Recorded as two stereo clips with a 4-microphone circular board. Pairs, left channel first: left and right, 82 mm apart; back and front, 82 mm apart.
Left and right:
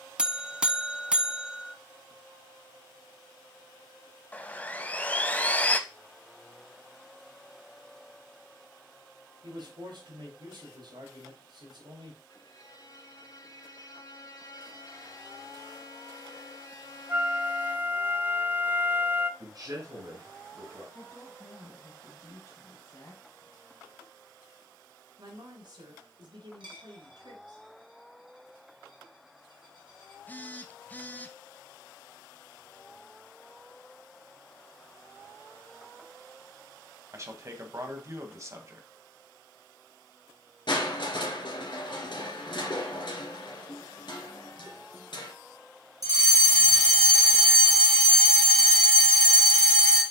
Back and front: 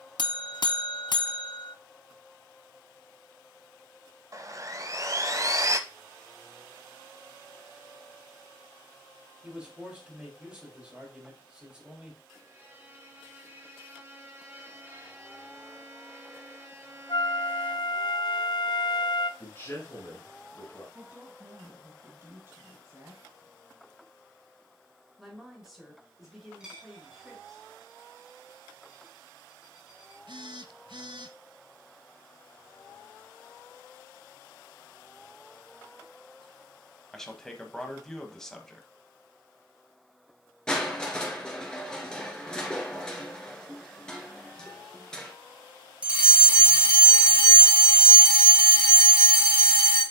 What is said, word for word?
He was forced to make use of this argument, since only the gentleman reply. I don't know what to do to it, Zach. My mind, sir, is beginning to play me tricks. I shall take a broader view of the subject.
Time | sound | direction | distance
0.2 | a buzzer | 170° right | 0.5 m
4.3 | sawing | 25° left | 0.7 m
9.4 | a man speaking | 75° right | 5 m
12.3 | a violin | 60° left | 2.5 m
17.1 | a flute | 160° right | 0.5 m
19.4 | a man speaking | 125° right | 3.5 m
20.9 | a woman speaking | 50° left | 1.6 m
25.2 | a woman speaking | 85° right | 4 m
26.6 | a dropped coin | 80° right | 2.5 m
30.3 | a phone buzzing | 20° left | 0.6 m
37.1 | a man speaking | 100° right | 1.3 m
40.7 | crushing | 100° left | 1.6 m
46.0 | a fire alarm | 75° right | 3 m